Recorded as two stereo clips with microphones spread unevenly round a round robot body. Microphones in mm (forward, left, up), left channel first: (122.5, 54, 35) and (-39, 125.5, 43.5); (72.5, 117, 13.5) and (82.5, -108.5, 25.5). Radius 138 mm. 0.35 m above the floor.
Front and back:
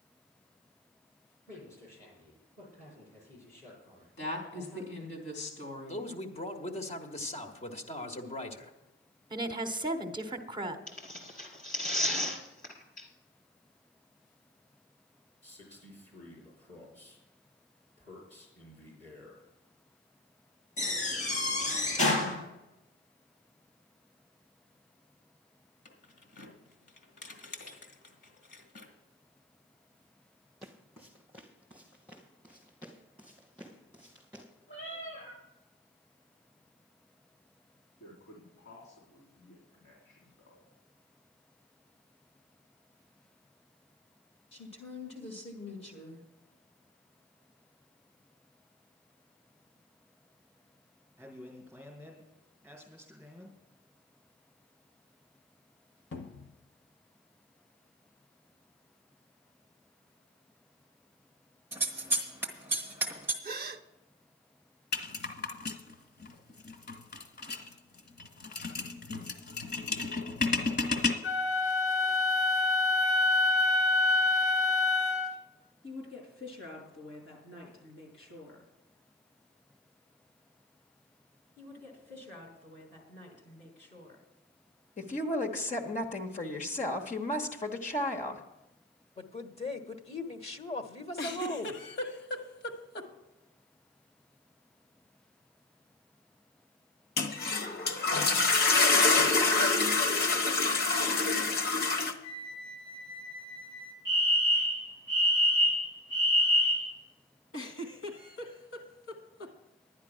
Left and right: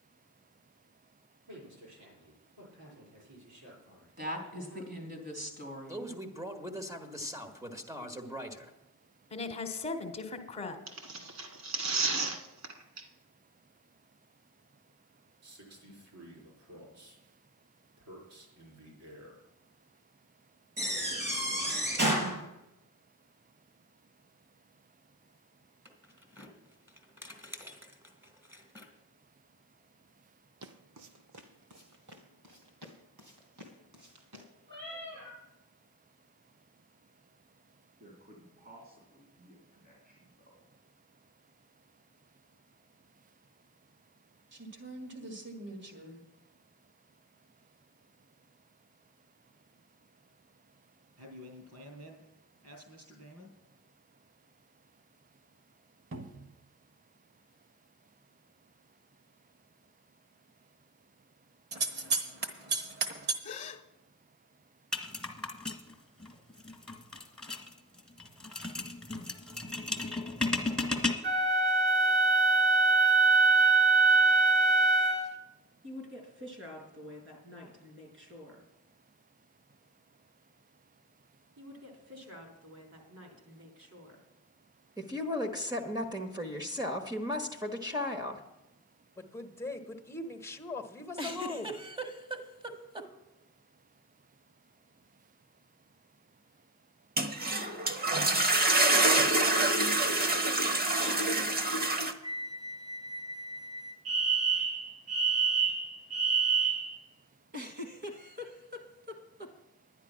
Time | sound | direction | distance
1.5 | a man speaking | 80° right | 8 m
4.2 | a woman speaking | 40° right | 3.5 m
5.9 | a man speaking | 15° right | 1.6 m
9.3 | a woman speaking | 110° left | 1.3 m
10.9 | tearing paper | 85° right | 1.8 m
15.4 | a man speaking | 80° right | 5.5 m
20.8 | a door slam | 45° right | 5 m
25.9 | keys jangling | 5° right | 2.5 m
30.6 | footsteps | 115° right | 0.7 m
34.7 | a cat meowing | 45° right | 6 m
38.0 | a man speaking | 35° right | 3.5 m
44.5 | a woman speaking | 70° right | 2.0 m
51.2 | a man speaking | 115° right | 4 m
56.1 | a cupboard door | 55° right | 1.2 m
61.7 | scissors | 125° right | 1.1 m
63.4 | a gasp | 145° left | 0.7 m
64.9 | a rattle | 5° left | 1.9 m
71.2 | a flute | 45° right | 1.6 m
75.8 | a woman speaking | 55° right | 5 m
81.6 | a woman speaking | 75° right | 3.5 m
85.0 | a woman speaking | 20° right | 1.2 m
89.2 | a woman speaking | 20° left | 1.3 m
91.2 | a giggle | 20° right | 1.4 m
97.2 | a toilet flushing | 40° right | 1.2 m
102.2 | a flute | 20° right | 1.9 m
104.0 | a fire alarm | 90° right | 4 m
107.5 | a giggle | 40° right | 1.5 m